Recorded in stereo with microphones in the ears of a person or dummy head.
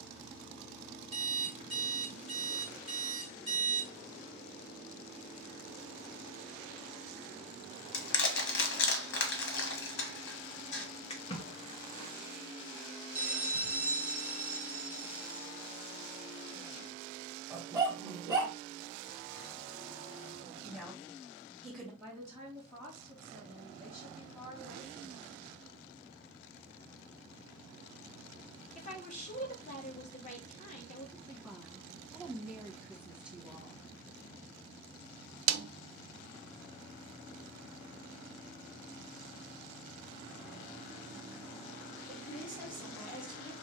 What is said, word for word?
Now, he could, by the time the frost would set in, they should be far away from him. If I were sure the platter was the right kind, I would be gone. What a Merry Christmas to you all. The princess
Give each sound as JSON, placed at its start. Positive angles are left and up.
{"t": 1.1, "sound": "an alarm clock", "side_deg": -35, "distance_m": 1.2}
{"t": 7.9, "sound": "crushing", "side_deg": 70, "distance_m": 1.1}
{"t": 11.1, "sound": "a splash", "side_deg": 35, "distance_m": 1.0}
{"t": 13.2, "sound": "a bell", "side_deg": -5, "distance_m": 0.7}
{"t": 17.5, "sound": "a dog barking", "side_deg": -15, "distance_m": 2.0}
{"t": 20.6, "sound": "a woman speaking", "side_deg": 10, "distance_m": 2.5}
{"t": 22.0, "sound": "a woman speaking", "side_deg": -10, "distance_m": 2.0}
{"t": 28.8, "sound": "a woman speaking", "side_deg": 45, "distance_m": 1.1}
{"t": 31.3, "sound": "a woman speaking", "side_deg": -5, "distance_m": 1.3}
{"t": 35.5, "sound": "a snare drum", "side_deg": -70, "distance_m": 0.5}
{"t": 42.1, "sound": "a woman speaking", "side_deg": 15, "distance_m": 2.5}